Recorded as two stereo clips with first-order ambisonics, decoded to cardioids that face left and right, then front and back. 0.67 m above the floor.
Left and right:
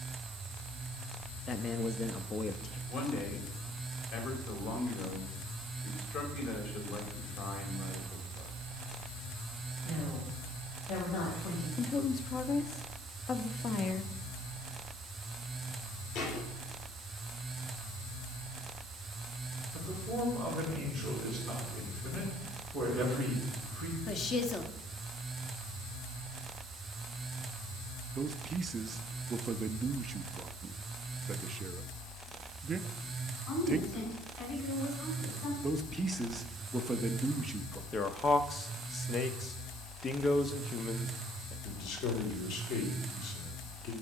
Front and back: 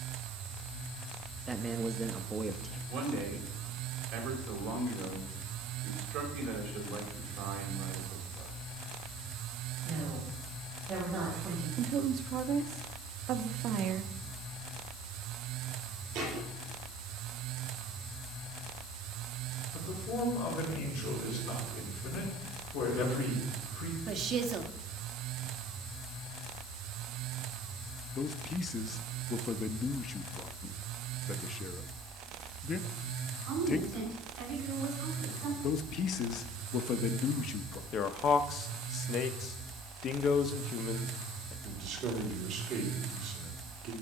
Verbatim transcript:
That man was then a boy of ten. One day, ever so long ago, it struck me that I should like to try and write a book about it. No, there were not twenty. In Houghton's Progress of the Fire. But the form of an angel is not infinite, for every creature. A shizzle. Those pieces were for the news you brought me, said the sheriff. Here, take them. Those pieces were for the news you brought. There are hawks, snakes, dingoes, and humans. I discovered you escaped, he said.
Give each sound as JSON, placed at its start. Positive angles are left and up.
{"t": 1.5, "sound": "a man speaking", "azimuth_deg": 120, "distance_m": 0.5}
{"t": 2.9, "sound": "a man speaking", "azimuth_deg": 135, "distance_m": 3.0}
{"t": 9.8, "sound": "a woman speaking", "azimuth_deg": 110, "distance_m": 4.5}
{"t": 11.8, "sound": "a woman speaking", "azimuth_deg": 140, "distance_m": 0.8}
{"t": 16.1, "sound": "a thud", "azimuth_deg": 130, "distance_m": 7.0}
{"t": 19.7, "sound": "a man speaking", "azimuth_deg": 10, "distance_m": 6.0}
{"t": 24.1, "sound": "a woman speaking", "azimuth_deg": 145, "distance_m": 1.1}
{"t": 28.1, "sound": "a man speaking", "azimuth_deg": -45, "distance_m": 0.5}
{"t": 33.5, "sound": "a woman speaking", "azimuth_deg": 140, "distance_m": 5.5}
{"t": 35.6, "sound": "a man speaking", "azimuth_deg": -5, "distance_m": 0.7}
{"t": 37.9, "sound": "a man speaking", "azimuth_deg": 30, "distance_m": 0.7}
{"t": 41.6, "sound": "a man speaking", "azimuth_deg": 125, "distance_m": 2.5}